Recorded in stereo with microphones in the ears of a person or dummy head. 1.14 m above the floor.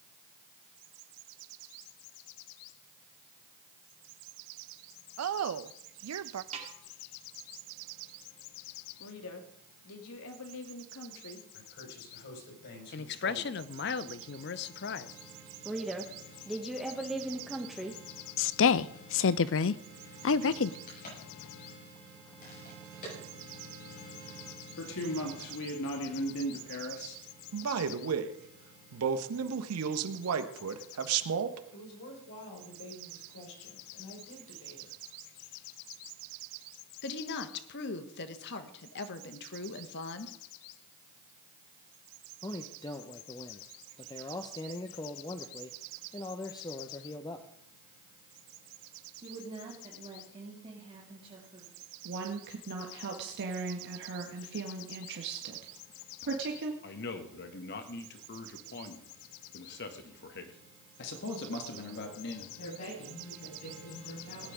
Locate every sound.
5.2 s a woman speaking: 70° right (ahead or behind), 0.7 m
6.5 s a snare drum: 35° right (ahead or behind), 2.5 m
9.0 s a woman speaking: 70° left (ahead or behind), 2.5 m
11.5 s a man speaking: 60° left (ahead or behind), 4.5 m
12.9 s a man speaking: 50° left (ahead or behind), 0.7 m
15.7 s a woman speaking: 5° left (ahead or behind), 1.3 m
18.4 s a woman speaking: 65° left (ahead or behind), 0.6 m
20.9 s a crack: 45° left (ahead or behind), 7 m
24.8 s a man speaking: 65° left (ahead or behind), 2.5 m
27.5 s a man speaking: 70° right (ahead or behind), 1.4 m
31.7 s a woman speaking: 65° left (ahead or behind), 5.5 m
37.0 s a woman speaking: 50° left (ahead or behind), 1.4 m
42.4 s a man speaking: 25° left (ahead or behind), 0.8 m
49.2 s a woman speaking: 30° right (ahead or behind), 2.5 m
52.0 s a woman speaking: 65° right (ahead or behind), 1.7 m
56.8 s a man speaking: 60° left (ahead or behind), 1.7 m
61.0 s a man speaking: 55° left (ahead or behind), 2 m
62.6 s a woman speaking: 75° left (ahead or behind), 9 m